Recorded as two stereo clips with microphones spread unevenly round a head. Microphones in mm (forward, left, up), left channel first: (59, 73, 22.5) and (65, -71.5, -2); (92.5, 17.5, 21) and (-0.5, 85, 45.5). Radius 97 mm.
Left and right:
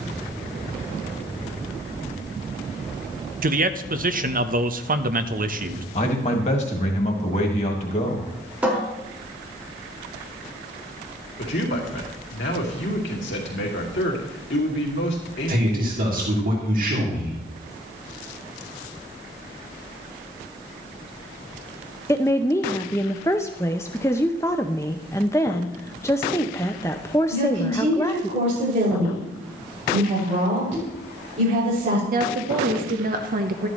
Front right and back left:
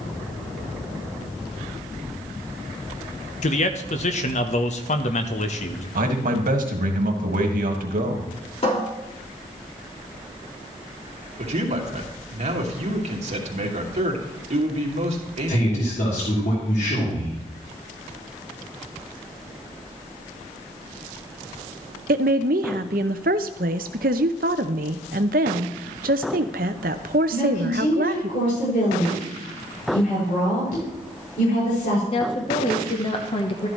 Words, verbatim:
To the exposition of those fundamental issues. I did my best to bring him up the way he ought to go. But you, my friend, now if you would consent to make our third, it would be most able to discuss with what you show me. It made me happy in the first place because you thought of me, and then, just think, Pet, that poor sailor. Continue your course of villainy. You have robbed, you have assassinated. The police did not find a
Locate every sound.
3.4 s a man speaking: 65° right, 0.9 m
6.0 s a man speaking: 150° left, 1.8 m
8.6 s a cupboard door: 10° right, 5 m
11.4 s a man speaking: 115° left, 2.5 m
15.5 s a man speaking: 65° right, 3 m
22.1 s a woman speaking: 170° left, 0.5 m
27.3 s a woman speaking: 45° right, 6 m
32.1 s a woman speaking: 80° right, 0.9 m